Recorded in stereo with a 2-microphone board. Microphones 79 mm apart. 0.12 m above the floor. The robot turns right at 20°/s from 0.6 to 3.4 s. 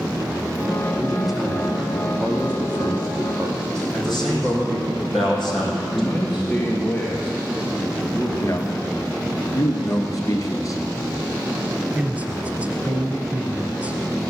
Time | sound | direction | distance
1.0 | a man speaking | straight behind | 4.5 m
3.9 | a man speaking | 5° right (ahead or behind) | 4.5 m
5.9 | a man speaking | 20° left (ahead or behind) | 2.5 m
8.4 | a man speaking | 45° left (ahead or behind) | 1.6 m
11.9 | a man speaking | 15° right (ahead or behind) | 1.3 m